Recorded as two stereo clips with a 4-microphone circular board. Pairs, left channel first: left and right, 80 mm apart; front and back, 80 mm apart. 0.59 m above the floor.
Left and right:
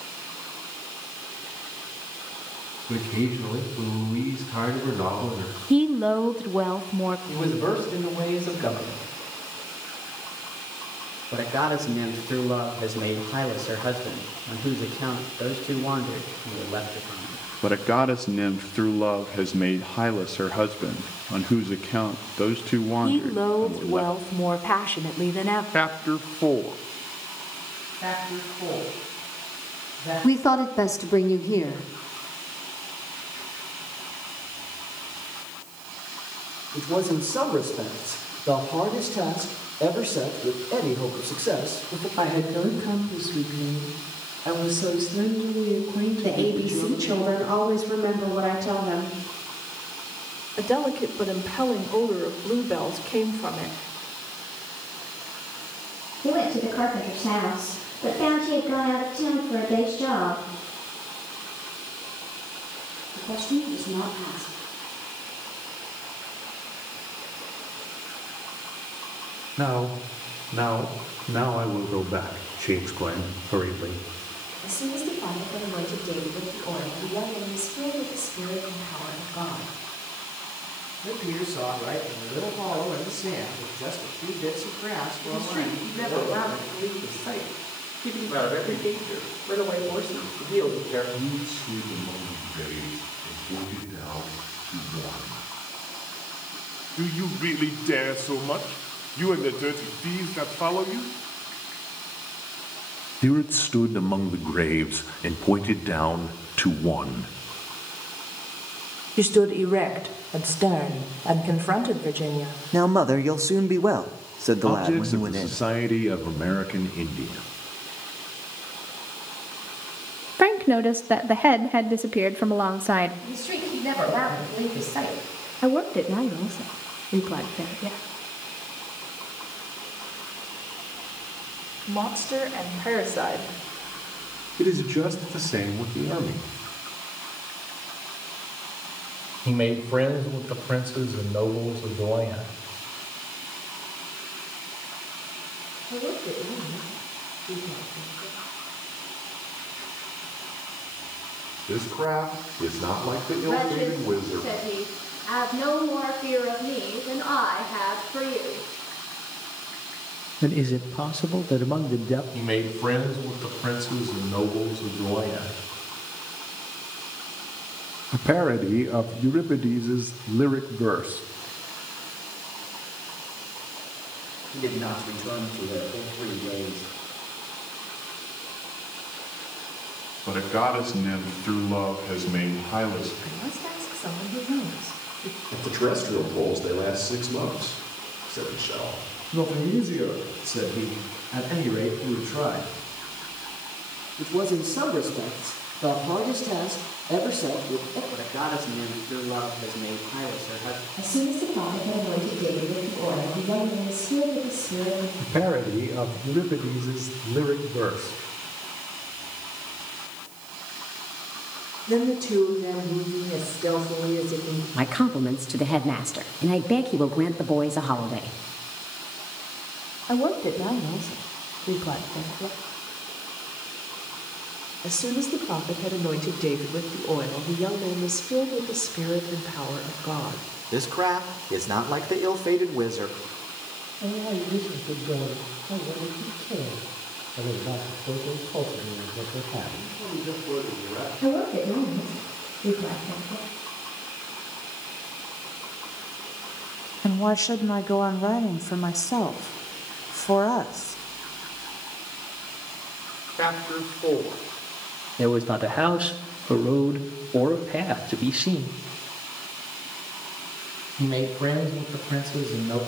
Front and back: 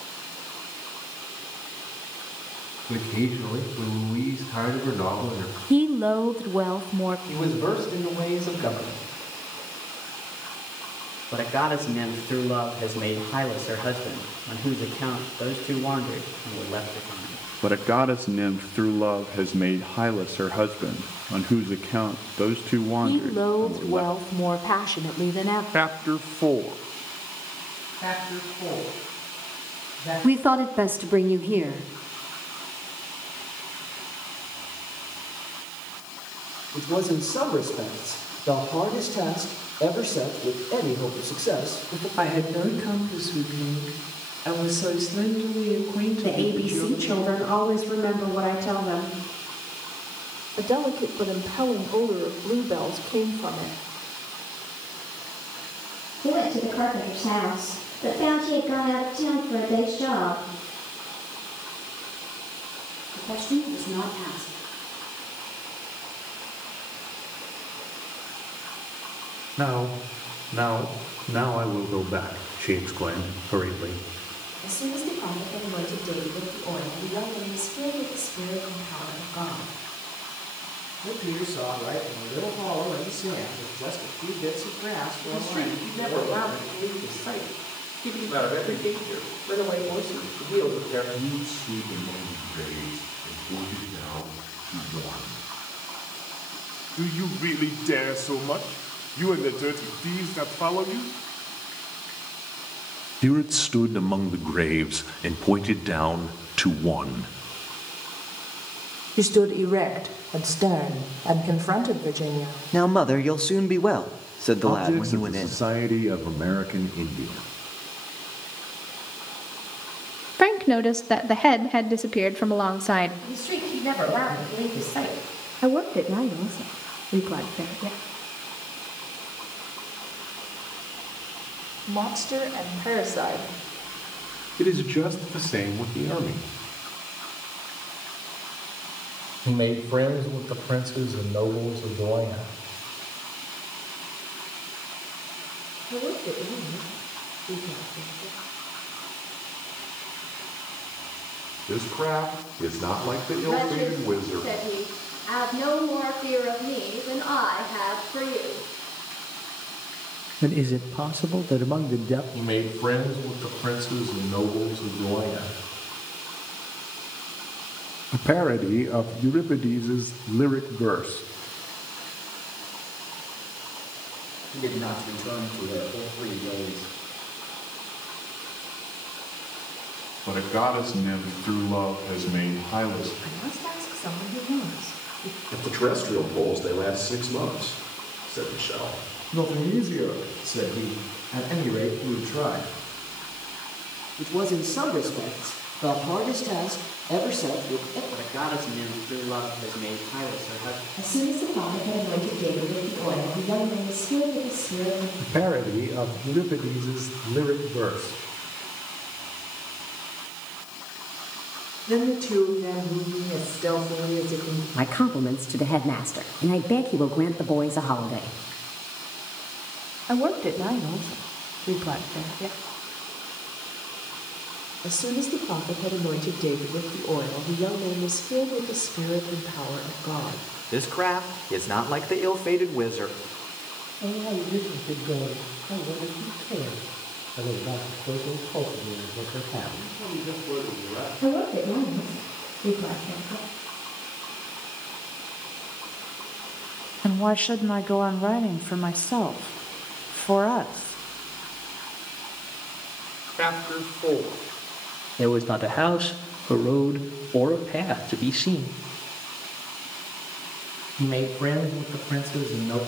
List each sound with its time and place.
2.9 s a man speaking: 40° right, 4.5 m
5.7 s a woman speaking: 145° right, 0.7 m
7.3 s a man speaking: 25° left, 5 m
11.3 s a man speaking: 55° right, 3 m
17.6 s a man speaking: 165° left, 0.6 m
23.0 s a woman speaking: 25° left, 1.1 m
25.7 s a man speaking: 145° left, 0.6 m
28.0 s a man speaking: 40° right, 5 m
30.2 s a woman speaking: 120° left, 1.0 m
36.7 s a man speaking: 30° right, 2.5 m
42.2 s a woman speaking: 90° right, 3.5 m
46.2 s a woman speaking: 50° right, 3.5 m
50.6 s a woman speaking: straight behind, 1.7 m
56.2 s a woman speaking: 15° left, 6.5 m
63.1 s a woman speaking: 60° right, 9 m
69.6 s a man speaking: 115° right, 2.5 m
74.6 s a woman speaking: 30° left, 5.5 m
81.0 s a man speaking: 5° right, 5.5 m
85.2 s a woman speaking: 25° left, 6 m
91.1 s a man speaking: 10° right, 7 m
97.0 s a man speaking: 30° left, 1.2 m
103.2 s a man speaking: 100° left, 0.7 m
109.2 s a woman speaking: 145° right, 1.5 m
112.7 s a man speaking: 70° right, 0.7 m
114.7 s a man speaking: 170° left, 0.7 m
120.4 s a woman speaking: 75° right, 0.6 m
123.2 s a woman speaking: 40° right, 4.5 m
125.6 s a woman speaking: 170° left, 1.2 m
131.9 s a woman speaking: 150° right, 2 m
134.6 s a man speaking: 65° right, 1.6 m
139.4 s a man speaking: 155° right, 3 m
145.9 s a woman speaking: 50° right, 7.5 m
151.7 s a man speaking: 80° right, 2.0 m
153.5 s a woman speaking: 20° left, 7 m
160.4 s a man speaking: 145° left, 0.6 m
162.3 s a man speaking: 5° right, 3.5 m
168.1 s a man speaking: 45° right, 0.9 m
174.5 s a man speaking: 30° left, 7 m
180.3 s a man speaking: 5° left, 4.5 m
183.2 s a woman speaking: 30° right, 3.5 m
185.5 s a man speaking: 70° right, 7.5 m
189.3 s a man speaking: 35° right, 5 m
194.2 s a man speaking: 80° right, 4 m
198.1 s a man speaking: 75° right, 6 m
201.0 s a woman speaking: 75° right, 5 m
205.2 s a man speaking: 130° right, 1.7 m
211.9 s a woman speaking: 75° right, 6.5 m
214.8 s a woman speaking: 10° right, 0.9 m
220.1 s a woman speaking: 110° left, 1.3 m
224.8 s a woman speaking: 10° left, 1.8 m
230.7 s a man speaking: 65° right, 1.3 m
234.0 s a man speaking: 60° right, 3 m
239.7 s a man speaking: 15° right, 9 m
241.2 s a woman speaking: 5° left, 9.5 m
247.0 s a woman speaking: 70° left, 0.8 m
253.4 s a man speaking: 60° left, 2 m
255.2 s a man speaking: 55° right, 1.0 m
261.0 s a man speaking: 60° right, 4.5 m